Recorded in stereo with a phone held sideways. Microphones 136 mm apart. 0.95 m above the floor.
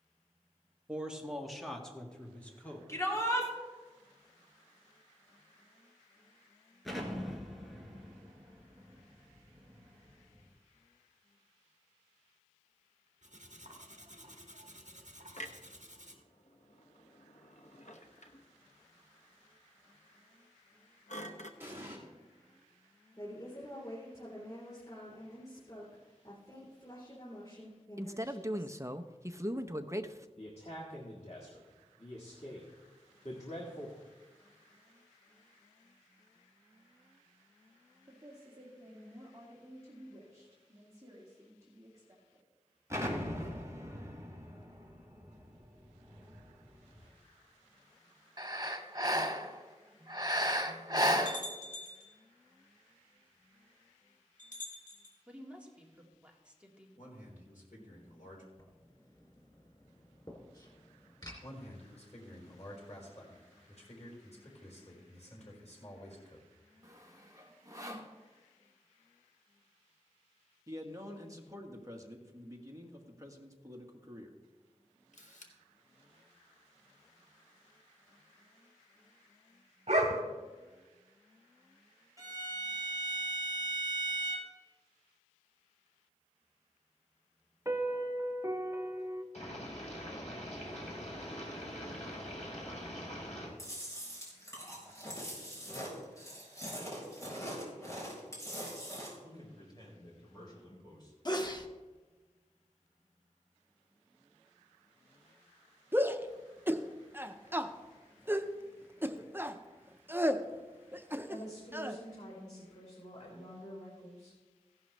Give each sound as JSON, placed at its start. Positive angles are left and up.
{"t": 0.9, "sound": "a man speaking", "side_deg": -10, "distance_m": 1.4}
{"t": 2.9, "sound": "a shout", "side_deg": 20, "distance_m": 2.5}
{"t": 6.8, "sound": "an explosion", "side_deg": 0, "distance_m": 2.5}
{"t": 13.2, "sound": "cutlery clinking", "side_deg": -65, "distance_m": 1.1}
{"t": 15.4, "sound": "a clunk", "side_deg": 65, "distance_m": 0.8}
{"t": 21.6, "sound": "an explosion", "side_deg": -20, "distance_m": 2.5}
{"t": 23.2, "sound": "a woman speaking", "side_deg": 35, "distance_m": 3.5}
{"t": 28.0, "sound": "a man speaking", "side_deg": -20, "distance_m": 0.6}
{"t": 30.4, "sound": "a man speaking", "side_deg": 50, "distance_m": 1.8}
{"t": 38.1, "sound": "a woman speaking", "side_deg": -25, "distance_m": 2.0}
{"t": 42.9, "sound": "an explosion", "side_deg": -20, "distance_m": 2.0}
{"t": 48.4, "sound": "breathing", "side_deg": -30, "distance_m": 0.8}
{"t": 51.2, "sound": "a bell", "side_deg": 80, "distance_m": 3.0}
{"t": 55.3, "sound": "a woman speaking", "side_deg": -10, "distance_m": 1.8}
{"t": 57.0, "sound": "a man speaking", "side_deg": 80, "distance_m": 3.5}
{"t": 58.6, "sound": "writing", "side_deg": 35, "distance_m": 3.0}
{"t": 61.4, "sound": "a man speaking", "side_deg": 55, "distance_m": 4.0}
{"t": 66.8, "sound": "sawing", "side_deg": -25, "distance_m": 1.1}
{"t": 70.7, "sound": "a man speaking", "side_deg": -25, "distance_m": 1.5}
{"t": 75.1, "sound": "a camera shutter", "side_deg": 65, "distance_m": 1.5}
{"t": 79.9, "sound": "a dog barking", "side_deg": -55, "distance_m": 1.8}
{"t": 82.2, "sound": "a violin", "side_deg": -25, "distance_m": 2.5}
{"t": 87.7, "sound": "a piano", "side_deg": -20, "distance_m": 0.7}
{"t": 89.3, "sound": "boiling", "side_deg": 60, "distance_m": 3.0}
{"t": 93.6, "sound": "chewing", "side_deg": 25, "distance_m": 4.0}
{"t": 99.2, "sound": "a man speaking", "side_deg": 35, "distance_m": 4.5}
{"t": 101.2, "sound": "a sneeze", "side_deg": 35, "distance_m": 1.1}
{"t": 105.9, "sound": "a shout", "side_deg": -15, "distance_m": 0.6}
{"t": 111.3, "sound": "a woman speaking", "side_deg": 65, "distance_m": 3.5}